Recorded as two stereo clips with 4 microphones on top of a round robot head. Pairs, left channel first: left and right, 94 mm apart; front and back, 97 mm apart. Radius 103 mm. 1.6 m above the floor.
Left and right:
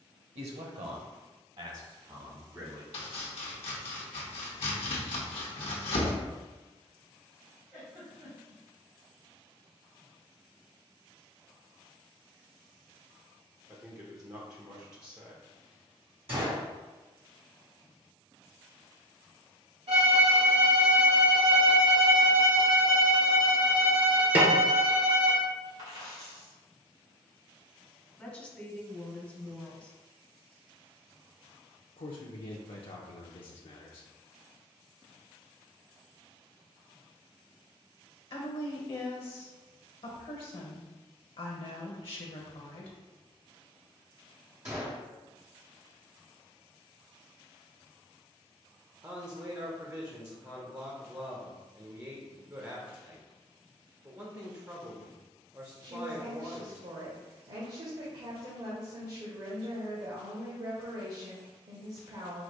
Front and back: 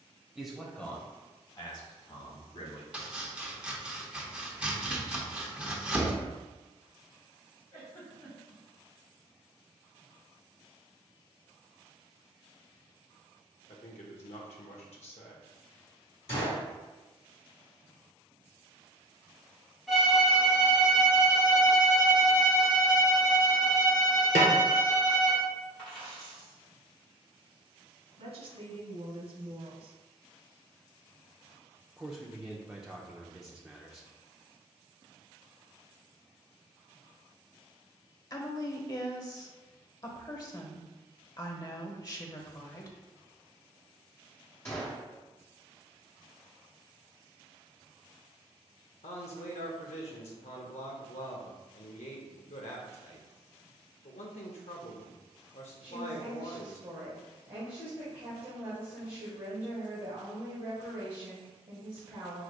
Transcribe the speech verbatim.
Is what gone? asked Tom grimly. I think it is not too much to say. Legislating woman's morals. Of course, we begin by talking on business matters. Emily is a person, I know, she replied. Hans laid our provisions upon a block of lava, and we ate with good appetite. But one thing troubled me. Our supply of water was for it. Anxious that Captain Levison should render her the only reparation in his power.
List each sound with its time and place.
0.3 s a man speaking: 95° right, 0.9 m; by 2.8 s 30° right, 1.7 m
2.9 s chopping: 100° left, 1.0 m
7.7 s a giggle: 40° right, 1.8 m
13.7 s a man speaking: 25° right, 0.8 m
16.3 s a gunshot: 45° right, 2 m
19.9 s a violin: 90° right, 1.9 m
24.4 s a snare drum: 160° right, 0.9 m
25.8 s a dropped coin: 75° right, 2 m
28.2 s a woman speaking: 170° left, 1.6 m
32.0 s a man speaking: 95° left, 0.6 m
38.3 s a woman speaking: 50° left, 1.1 m
44.6 s a gunshot: 50° right, 0.8 m
49.0 s a man speaking: 20° right, 0.8 m
55.8 s a woman speaking: 120° right, 1.2 m